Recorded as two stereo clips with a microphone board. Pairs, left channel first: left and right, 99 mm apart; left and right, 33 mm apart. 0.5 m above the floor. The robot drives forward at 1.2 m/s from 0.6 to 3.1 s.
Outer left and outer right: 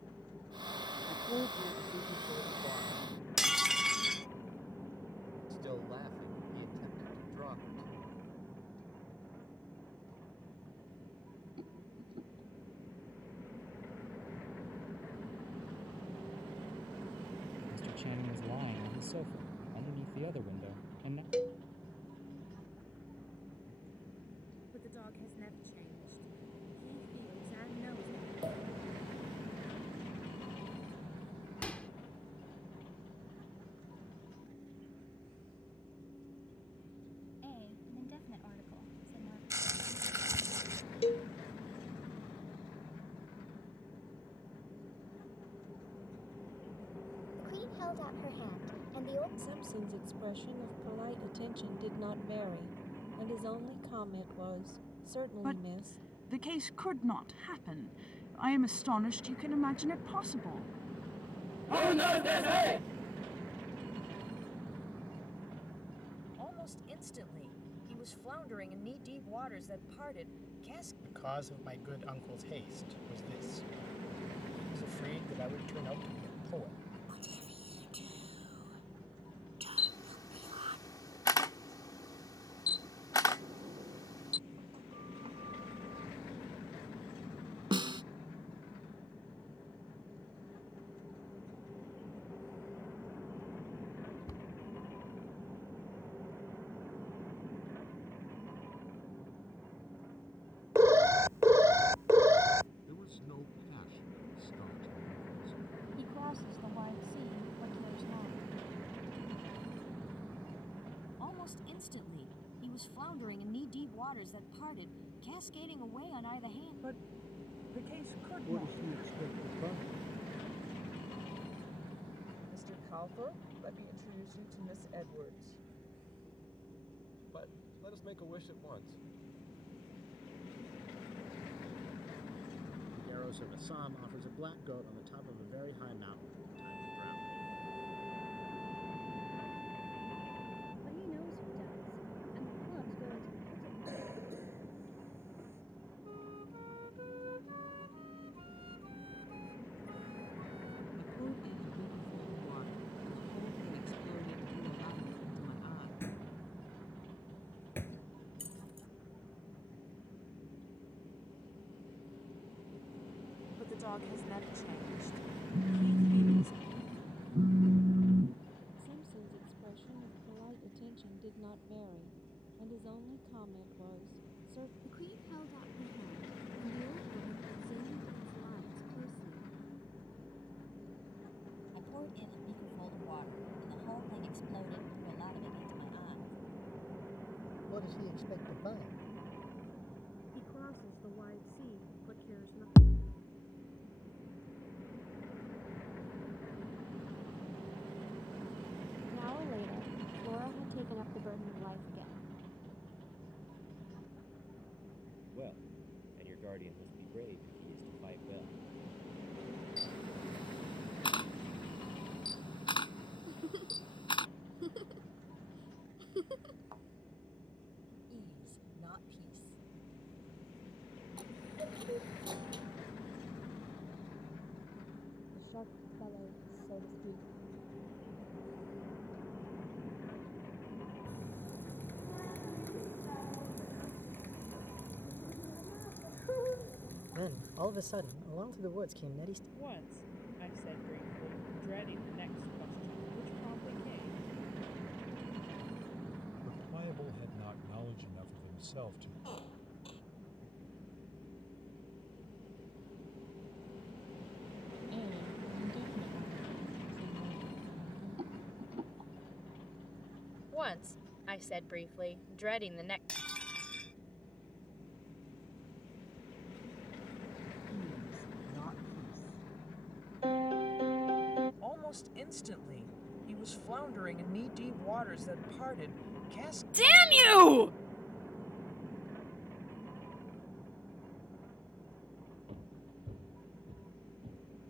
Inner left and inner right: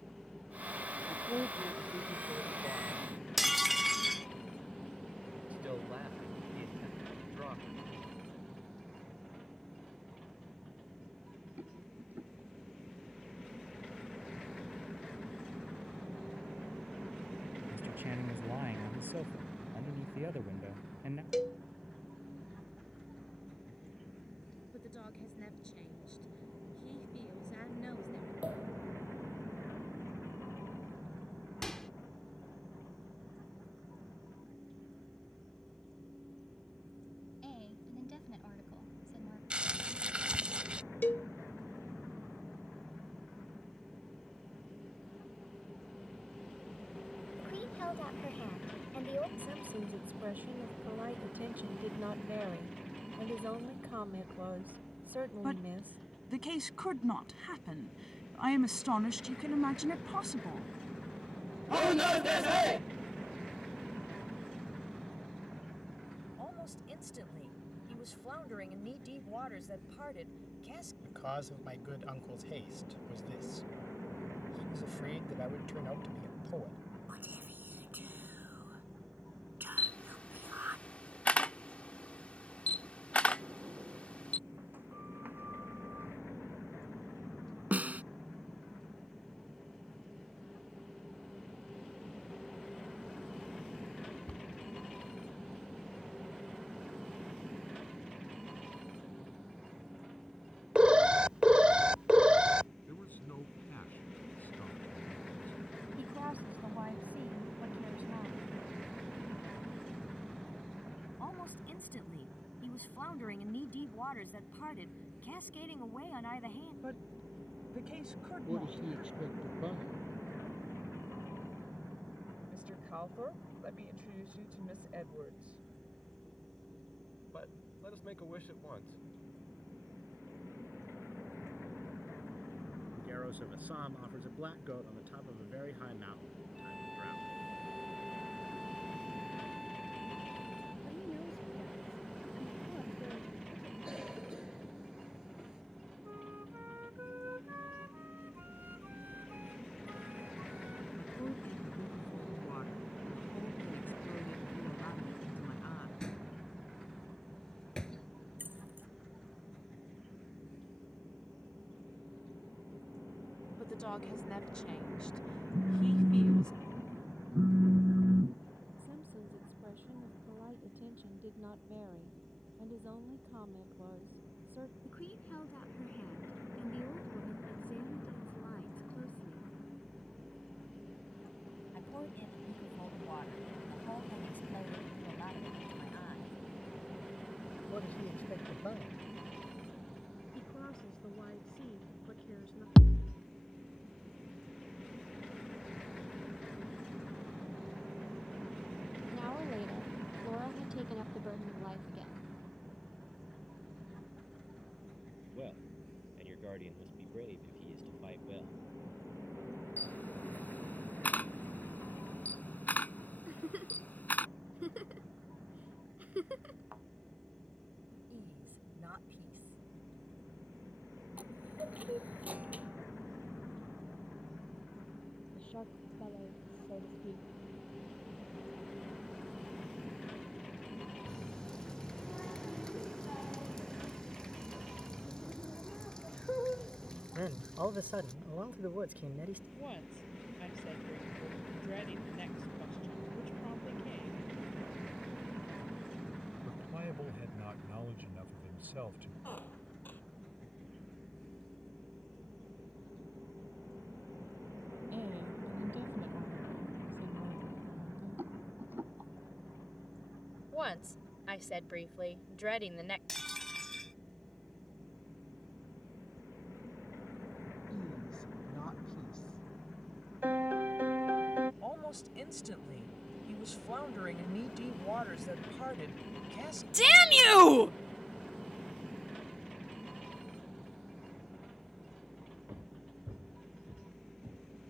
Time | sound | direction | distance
1.1 | a woman speaking | 30° left (ahead or behind) | ?
3.4 | dishes clattering | 5° right (ahead or behind) | ?
5.5 | a man speaking | 45° right (ahead or behind) | ?
11.6 | a rattle | 60° right (ahead or behind) | ?
17.7 | a man speaking | 75° right (ahead or behind) | ?
21.3 | a cowbell | 15° right (ahead or behind) | ?
24.7 | a woman speaking | 20° left (ahead or behind) | ?
28.4 | a pop | 45° right (ahead or behind) | ?
31.6 | a microwave | 15° left (ahead or behind) | ?
37.4 | a woman speaking | 20° left (ahead or behind) | ?
39.5 | crumpling | 30° right (ahead or behind) | ?
41.0 | a cowbell | 85° left | ?
47.4 | a woman speaking | 45° left (ahead or behind) | ?
49.4 | a woman speaking | 65° right (ahead or behind) | ?
55.4 | a woman speaking | 10° right (ahead or behind) | ?
61.7 | a shout | 20° right (ahead or behind) | ?
66.4 | a woman speaking | centre (ahead or behind) | ?
71.0 | a man speaking | 5° right (ahead or behind) | ?
77.1 | whispering | 80° right | ?
79.8 | a camera shutter | 35° left (ahead or behind) | ?
83.4 | a sliding door | 70° right (ahead or behind) | ?
87.7 | a snare drum | 55° right (ahead or behind) | ?
94.3 | a cupboard door | 35° left (ahead or behind) | ?
100.8 | an alarm | 30° right (ahead or behind) | ?
102.9 | a man speaking | 60° left (ahead or behind) | ?
106.0 | a woman speaking | 50° right (ahead or behind) | ?
111.2 | a woman speaking | 60° left (ahead or behind) | ?
116.8 | a woman speaking | 25° right (ahead or behind) | ?
118.5 | a man speaking | 30° right (ahead or behind) | ?
122.5 | a woman speaking | 40° right (ahead or behind) | ?
127.3 | a man speaking | 55° left (ahead or behind) | ?
133.0 | a man speaking | 55° right (ahead or behind) | ?
136.6 | a violin | 5° right (ahead or behind) | ?
140.8 | a woman speaking | 5° left (ahead or behind) | ?
143.8 | a cough | 25° right (ahead or behind) | ?
146.0 | a flute | 70° right (ahead or behind) | ?
151.0 | a woman speaking | 65° left (ahead or behind) | ?
156.0 | a door slam | 20° left (ahead or behind) | ?
158.4 | keys jangling | 75° right (ahead or behind) | ?
163.6 | a woman speaking | 25° left (ahead or behind) | ?
165.5 | a phone buzzing | 80° right | ?
168.8 | a woman speaking | 65° right (ahead or behind) | ?
174.8 | a woman speaking | 45° left (ahead or behind) | ?
181.7 | a woman speaking | 70° left (ahead or behind) | ?
187.7 | a man speaking | 55° left (ahead or behind) | ?
190.3 | a woman speaking | 25° left (ahead or behind) | ?
192.8 | a thud | 30° left (ahead or behind) | ?
199.1 | a woman speaking | 20° right (ahead or behind) | ?
205.3 | a man speaking | 25° right (ahead or behind) | ?
209.8 | a camera shutter | 60° left (ahead or behind) | ?
213.3 | a giggle | 50° right (ahead or behind) | ?
216.7 | a thud | 50° right (ahead or behind) | ?
218.1 | a woman speaking | 65° right (ahead or behind) | ?
221.2 | a chime | 50° right (ahead or behind) | ?
225.3 | a woman speaking | 35° left (ahead or behind) | ?
231.1 | a running tap | 20° left (ahead or behind) | ?
237.2 | a man speaking | 55° right (ahead or behind) | ?
239.6 | a woman speaking | 25° left (ahead or behind) | ?
246.4 | a man speaking | 65° right (ahead or behind) | ?
249.2 | a squeak | 70° left (ahead or behind) | ?
254.9 | a woman speaking | 70° right (ahead or behind) | ?
258.2 | a rattle | 85° right | ?
260.5 | a woman speaking | 5° left (ahead or behind) | ?
263.1 | dishes clattering | 10° left (ahead or behind) | ?
267.7 | a woman speaking | 25° left (ahead or behind) | ?
270.2 | a piano | 85° right | ?
271.6 | a woman speaking | centre (ahead or behind) | ?
276.7 | a shout | 15° right (ahead or behind) | ?
282.5 | footsteps | 75° right (ahead or behind) | ?